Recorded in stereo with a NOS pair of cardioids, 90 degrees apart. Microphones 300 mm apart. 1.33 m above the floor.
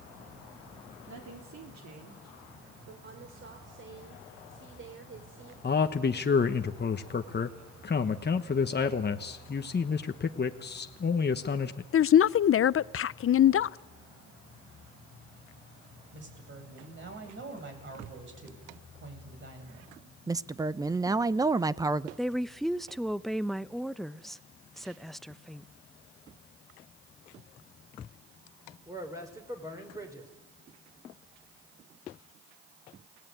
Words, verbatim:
Nothing seemed changed. Upon the soft saying, see there his seed. Ah, to be sure, interposed Perker. Come, account for this idleness. You see Mister Pickwick's only astonishment. There's nothing there but packing and dust. Mister Bergman, now I know where my power goes to, pointing to the dynamite. Mister Bergman, now I know where my power goes. They refuse to obey my orders, said Esther faintly. We're arrested for burning bridges.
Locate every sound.
1.1 s a woman speaking: 65° right, 4 m; by 2.9 s 60° right, 5.5 m
3.0 s a woman speaking: 40° right, 4 m
5.6 s a man speaking: 35° left, 1.2 m
11.9 s a woman speaking: 45° left, 0.7 m
16.1 s a woman speaking: 40° right, 8 m
20.3 s a woman speaking: 10° right, 0.8 m
22.2 s a woman speaking: straight ahead, 0.9 m
28.9 s a man speaking: 10° right, 4 m